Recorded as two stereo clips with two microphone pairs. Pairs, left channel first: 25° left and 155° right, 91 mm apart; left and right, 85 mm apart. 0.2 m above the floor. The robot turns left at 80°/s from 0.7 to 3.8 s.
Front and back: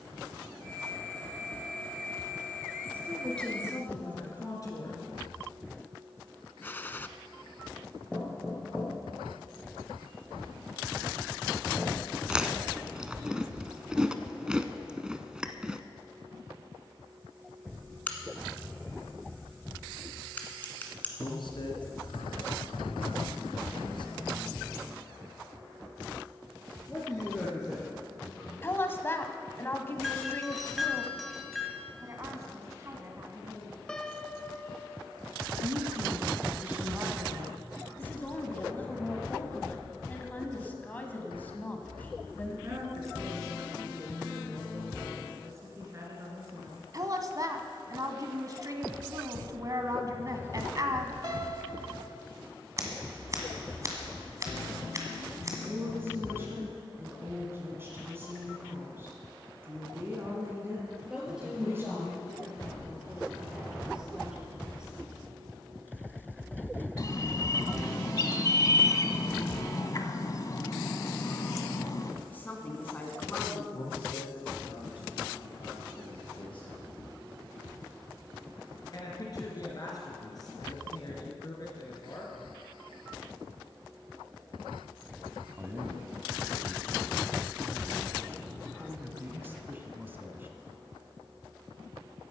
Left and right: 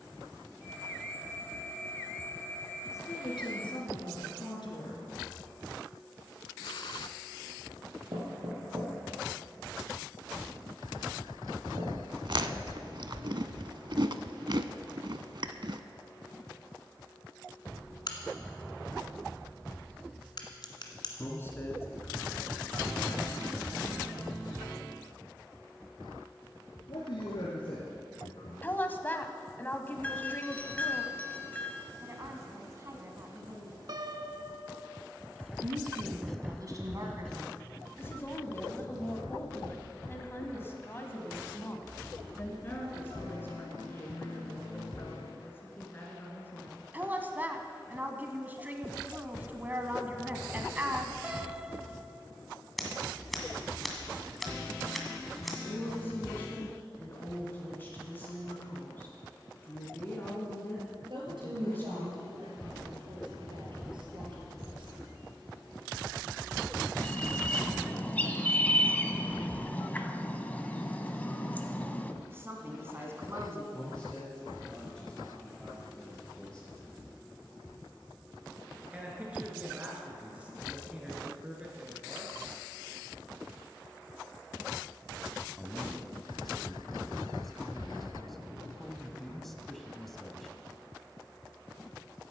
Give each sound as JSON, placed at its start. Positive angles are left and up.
{"t": 2.9, "sound": "a woman speaking", "azimuth_deg": 150, "distance_m": 3.0}
{"t": 6.6, "sound": "a gunshot", "azimuth_deg": 100, "distance_m": 0.5}
{"t": 8.1, "sound": "knocking", "azimuth_deg": -70, "distance_m": 3.0}
{"t": 12.2, "sound": "chewing", "azimuth_deg": -80, "distance_m": 0.5}
{"t": 18.1, "sound": "a crack", "azimuth_deg": 95, "distance_m": 1.5}
{"t": 21.2, "sound": "a man speaking", "azimuth_deg": 35, "distance_m": 2.5}
{"t": 26.9, "sound": "a man speaking", "azimuth_deg": 105, "distance_m": 2.5}
{"t": 28.6, "sound": "a woman speaking", "azimuth_deg": 55, "distance_m": 1.0}
{"t": 30.0, "sound": "a doorbell", "azimuth_deg": 125, "distance_m": 1.4}
{"t": 32.0, "sound": "a woman speaking", "azimuth_deg": -115, "distance_m": 1.6}
{"t": 33.9, "sound": "a piano", "azimuth_deg": -55, "distance_m": 0.6}
{"t": 35.6, "sound": "a woman speaking", "azimuth_deg": -90, "distance_m": 2.0}
{"t": 38.0, "sound": "a woman speaking", "azimuth_deg": 75, "distance_m": 1.6}
{"t": 42.6, "sound": "a woman speaking", "azimuth_deg": 155, "distance_m": 3.0}
{"t": 46.9, "sound": "a woman speaking", "azimuth_deg": -145, "distance_m": 1.2}
{"t": 51.2, "sound": "a piano", "azimuth_deg": -150, "distance_m": 0.6}
{"t": 52.8, "sound": "scissors", "azimuth_deg": 180, "distance_m": 1.9}
{"t": 55.6, "sound": "a woman speaking", "azimuth_deg": 150, "distance_m": 2.0}
{"t": 61.1, "sound": "a woman speaking", "azimuth_deg": -75, "distance_m": 3.5}
{"t": 67.0, "sound": "a bird", "azimuth_deg": 30, "distance_m": 0.9}
{"t": 72.2, "sound": "a woman speaking", "azimuth_deg": -40, "distance_m": 2.0}
{"t": 73.7, "sound": "a man speaking", "azimuth_deg": 15, "distance_m": 5.5}
{"t": 78.9, "sound": "a man speaking", "azimuth_deg": -15, "distance_m": 2.5}
{"t": 85.6, "sound": "a man speaking", "azimuth_deg": 180, "distance_m": 1.1}